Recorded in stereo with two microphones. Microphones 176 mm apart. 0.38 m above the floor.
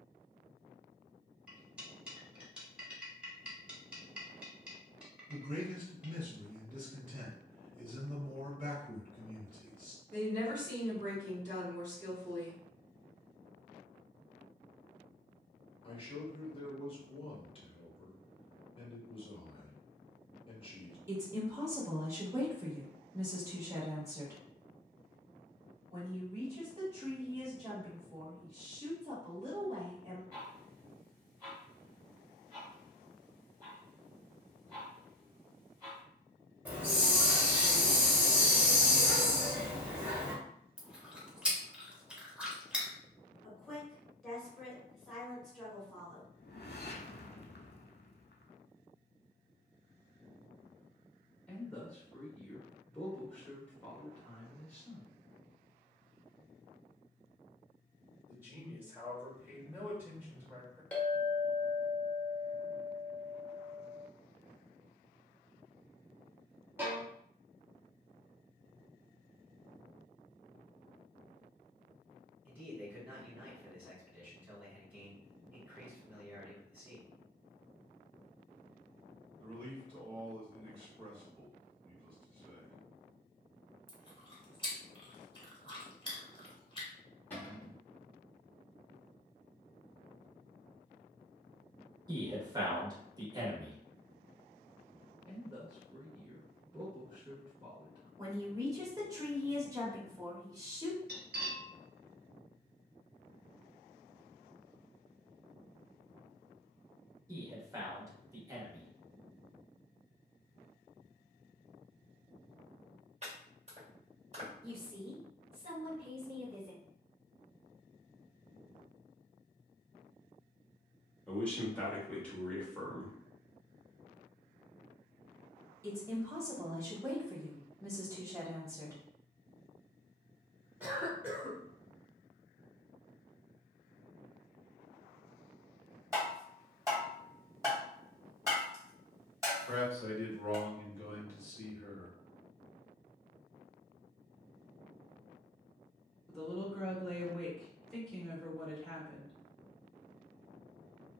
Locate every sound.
1.5 s cutlery clinking: 5° right (ahead or behind), 1.0 m
5.3 s a man speaking: 50° right (ahead or behind), 1.9 m
10.1 s a woman speaking: 45° right (ahead or behind), 1.8 m
15.8 s a man speaking: 30° left (ahead or behind), 0.9 m
21.1 s a woman speaking: 20° right (ahead or behind), 1.0 m
25.9 s a woman speaking: 35° right (ahead or behind), 1.7 m
30.3 s ticking: 25° right (ahead or behind), 1.3 m
36.6 s a hiss: 10° right (ahead or behind), 1.0 m
40.8 s chewing: 5° right (ahead or behind), 0.6 m
43.4 s a woman speaking: centre (ahead or behind), 1.4 m
46.4 s a whoosh: 70° left (ahead or behind), 0.5 m
51.5 s a man speaking: 10° left (ahead or behind), 0.8 m
58.3 s a man speaking: 10° right (ahead or behind), 1.5 m
60.9 s a clink: 10° left (ahead or behind), 0.8 m
66.8 s a violin: 10° right (ahead or behind), 0.7 m
72.5 s a man speaking: 10° right (ahead or behind), 1.7 m
79.4 s a man speaking: 30° right (ahead or behind), 1.7 m
83.9 s chewing: 30° left (ahead or behind), 0.9 m
87.3 s a cupboard door: 10° left (ahead or behind), 1.0 m
92.1 s a man speaking: 25° right (ahead or behind), 0.8 m
95.3 s a man speaking: 25° right (ahead or behind), 0.9 m
98.2 s a woman speaking: 20° right (ahead or behind), 1.0 m
101.1 s cutlery clinking: 70° right (ahead or behind), 1.4 m
107.3 s a man speaking: 20° right (ahead or behind), 0.8 m
113.2 s chopping: 40° right (ahead or behind), 1.7 m
114.6 s a woman speaking: 35° right (ahead or behind), 1.7 m
121.3 s a man speaking: 5° left (ahead or behind), 0.9 m
125.8 s a woman speaking: 20° right (ahead or behind), 1.6 m
130.8 s a cough: 10° right (ahead or behind), 0.9 m
136.1 s tapping: 15° right (ahead or behind), 1.7 m
139.7 s a man speaking: 15° right (ahead or behind), 1.2 m
146.3 s a woman speaking: centre (ahead or behind), 0.8 m